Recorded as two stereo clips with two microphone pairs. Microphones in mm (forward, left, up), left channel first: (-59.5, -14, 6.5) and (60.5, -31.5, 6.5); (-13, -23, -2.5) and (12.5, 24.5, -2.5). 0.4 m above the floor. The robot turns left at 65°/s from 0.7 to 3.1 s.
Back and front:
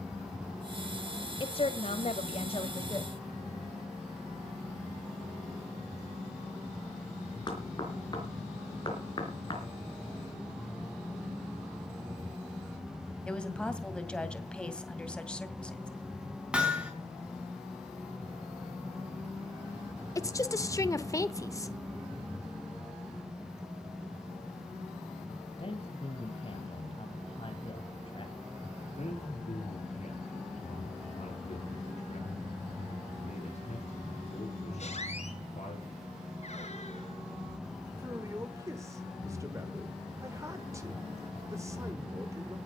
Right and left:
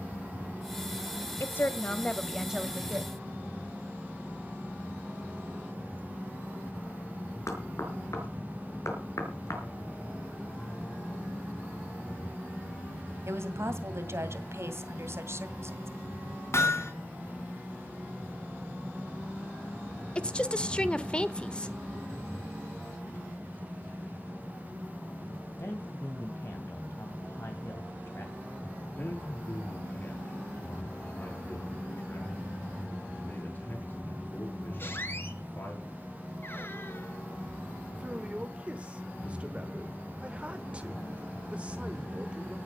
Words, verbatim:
It's certain I'll never be angelically good. It was impossible to judge a pace under such circumstances. It's just a string of fancies. Through your kiss, Mister Barrow, I had to. The sidewalk is not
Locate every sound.
1.4 s a woman speaking: 145° right, 1.8 m; by 3.1 s 105° left, 1.8 m
7.5 s knocking: 135° right, 5.5 m
13.2 s a woman speaking: 90° left, 2 m
16.5 s hammering: 90° right, 3.5 m
20.1 s a woman speaking: 165° right, 1.0 m
25.6 s a man speaking: 150° right, 2 m
29.0 s a man speaking: 170° right, 8 m
34.8 s a squeak: 165° right, 2.5 m
38.0 s a man speaking: 20° left, 1.1 m